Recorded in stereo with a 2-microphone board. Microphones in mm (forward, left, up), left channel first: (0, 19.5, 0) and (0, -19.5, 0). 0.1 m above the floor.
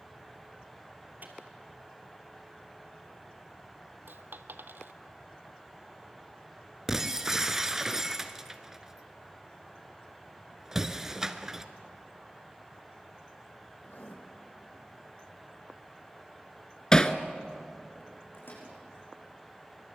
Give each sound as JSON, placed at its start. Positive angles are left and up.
{"t": 1.2, "sound": "a microwave", "side_deg": -55, "distance_m": 2.5}
{"t": 4.1, "sound": "a dropped coin", "side_deg": -65, "distance_m": 0.8}
{"t": 6.9, "sound": "breaking glass", "side_deg": -15, "distance_m": 1.0}
{"t": 13.8, "sound": "writing", "side_deg": 55, "distance_m": 3.0}
{"t": 16.9, "sound": "hammering", "side_deg": 20, "distance_m": 0.8}
{"t": 18.3, "sound": "a microwave", "side_deg": 75, "distance_m": 6.0}